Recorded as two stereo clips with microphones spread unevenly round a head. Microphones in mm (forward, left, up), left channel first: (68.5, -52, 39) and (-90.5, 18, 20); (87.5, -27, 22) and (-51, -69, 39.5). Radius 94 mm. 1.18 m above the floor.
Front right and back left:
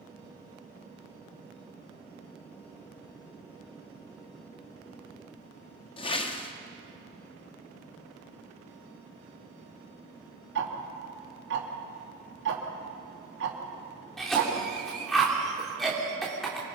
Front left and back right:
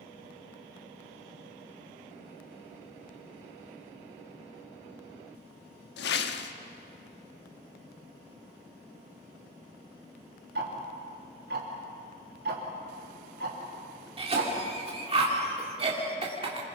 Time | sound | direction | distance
6.0 | a whoosh | 35° left | 0.9 m
10.6 | ticking | 160° left | 2.5 m
14.2 | a cough | 110° right | 3.5 m